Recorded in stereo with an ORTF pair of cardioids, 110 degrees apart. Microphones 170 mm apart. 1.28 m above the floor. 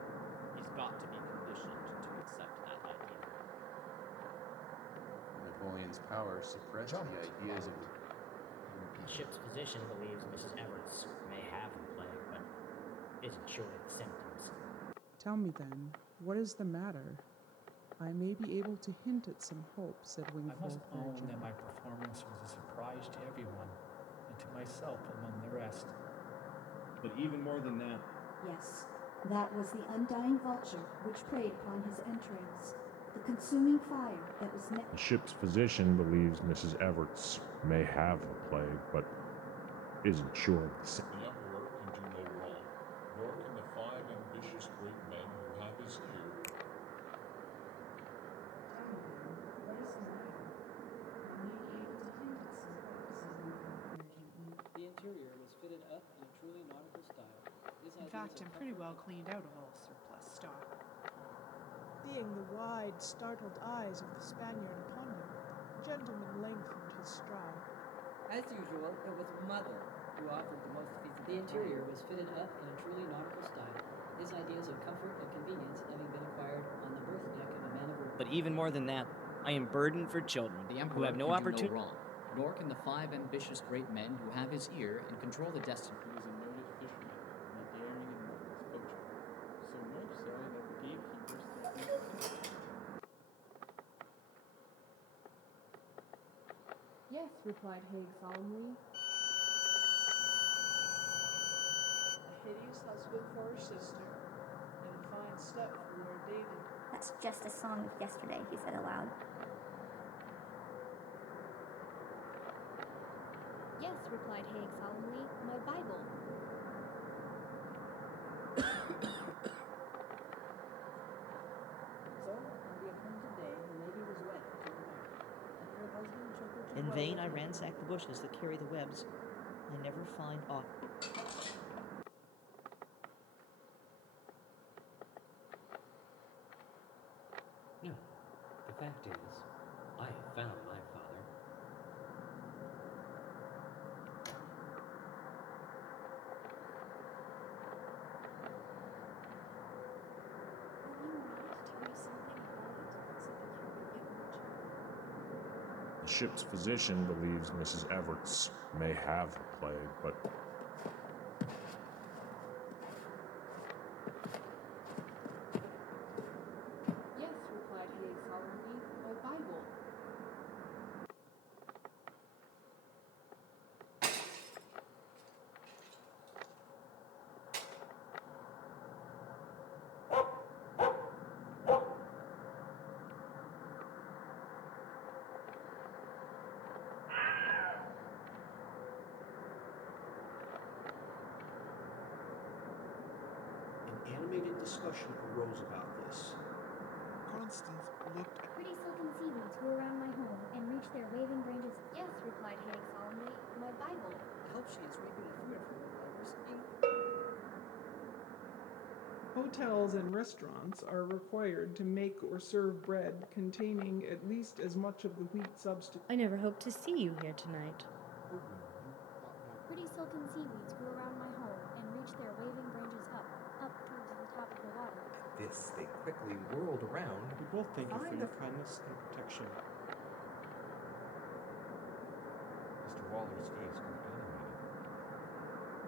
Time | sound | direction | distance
0.6 | a man speaking | 55° right | 1.6 m
5.3 | a man speaking | 20° right | 3 m
6.9 | a man speaking | 25° left | 6.5 m
9.0 | a man speaking | 10° left | 3.5 m
15.2 | a woman speaking | 20° right | 0.5 m
20.5 | a man speaking | straight ahead | 6 m
27.0 | a man speaking | 55° left | 1.8 m
28.4 | a woman speaking | 30° left | 2.5 m
34.9 | a man speaking | 70° right | 0.5 m
41.1 | a man speaking | 35° right | 5.5 m
46.4 | a finger snap | 20° left | 0.6 m
48.7 | a woman speaking | 70° right | 9 m
54.8 | a man speaking | 35° left | 3.5 m
58.0 | a woman speaking | 5° right | 2.0 m
62.0 | a woman speaking | 20° left | 1.2 m
68.3 | a man speaking | 60° right | 3 m
71.3 | a man speaking | 65° right | 3.5 m
78.2 | a man speaking | straight ahead | 0.6 m
80.7 | a man speaking | 70° left | 1.6 m
86.0 | a man speaking | 30° left | 3 m
91.3 | a chime | 50° right | 5 m
97.1 | a woman speaking | 20° right | 2 m
98.9 | a violin | 65° left | 1.5 m
102.3 | a woman speaking | 60° right | 7 m
106.9 | a woman speaking | 15° right | 3 m
113.8 | a woman speaking | 35° left | 1.3 m
118.6 | a cough | 30° right | 1.5 m
122.2 | a man speaking | 5° right | 3.5 m
126.8 | a man speaking | 35° left | 0.9 m
130.8 | crumpling | 30° left | 2.5 m
137.8 | a man speaking | 35° left | 4.5 m
144.2 | a drawer | 20° left | 2.0 m
150.8 | a woman speaking | 45° right | 4.5 m
156.0 | a man speaking | 20° right | 1.5 m
160.2 | footsteps | 55° left | 4.5 m
167.2 | a woman speaking | 25° right | 4.5 m
174.0 | breaking glass | 65° right | 6.5 m
180.1 | a dog barking | 40° left | 3 m
187.1 | a scream | 65° right | 5.5 m
193.9 | a man speaking | 50° left | 3.5 m
197.3 | a woman speaking | 40° left | 1.5 m
198.6 | a woman speaking | 60° left | 2.5 m
201.9 | a woman speaking | straight ahead | 5 m
204.4 | a man speaking | 60° left | 2.5 m
206.8 | a bell | 50° right | 0.5 m
209.3 | a woman speaking | 65° left | 1.4 m
216.1 | a woman speaking | 45° right | 1.5 m
218.3 | a man speaking | 5° right | 4.5 m
219.7 | a woman speaking | 25° left | 2 m
225.1 | a man speaking | 10° right | 4.5 m
227.4 | a man speaking | 50° right | 1.9 m
232.8 | a man speaking | 5° right | 5.5 m